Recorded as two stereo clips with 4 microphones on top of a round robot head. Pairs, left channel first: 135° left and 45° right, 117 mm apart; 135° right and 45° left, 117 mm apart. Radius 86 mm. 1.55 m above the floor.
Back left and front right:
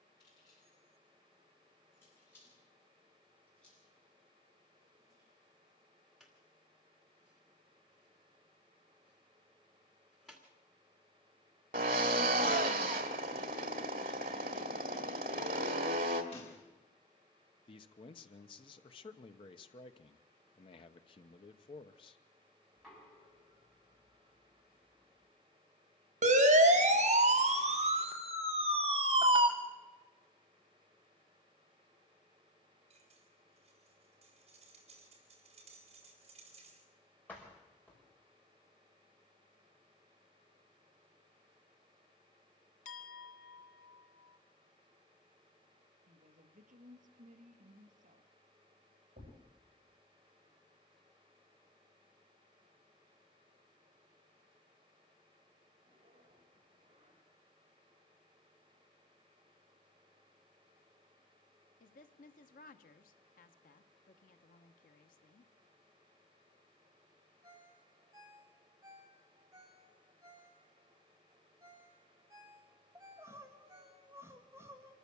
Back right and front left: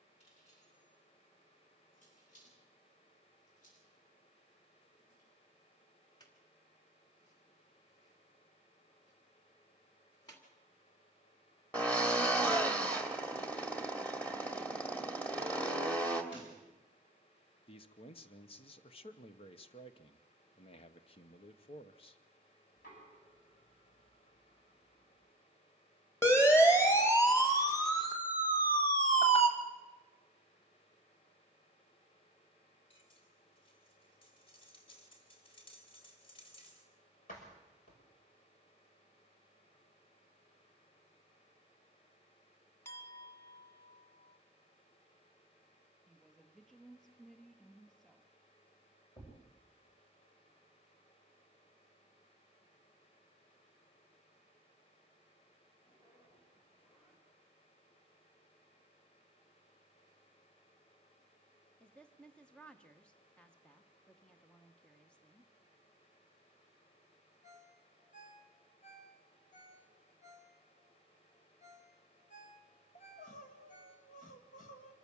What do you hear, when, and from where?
0.2 s keys jangling: 170° right, 8 m; by 5.3 s 135° right, 10 m
6.2 s a squeak: 140° right, 1.5 m
11.7 s a drill: 55° right, 1.7 m
16.3 s a pop: 175° left, 6.5 m
17.7 s a man speaking: straight behind, 1.0 m
22.8 s knocking: 140° right, 7.5 m
26.2 s a siren: 65° right, 4 m; by 29.5 s 95° right, 2.5 m
32.9 s cutlery clinking: 85° right, 3.5 m
37.3 s a door slam: 150° right, 5.5 m
42.9 s a clink: 155° left, 1.2 m
46.1 s a woman speaking: 50° right, 3 m
49.2 s a thud: 80° right, 9 m
55.8 s a zipper: 95° right, 7.5 m
61.8 s a woman speaking: 145° left, 1.0 m
67.4 s a ringtone: 115° right, 8.5 m
73.0 s crying: 120° right, 1.6 m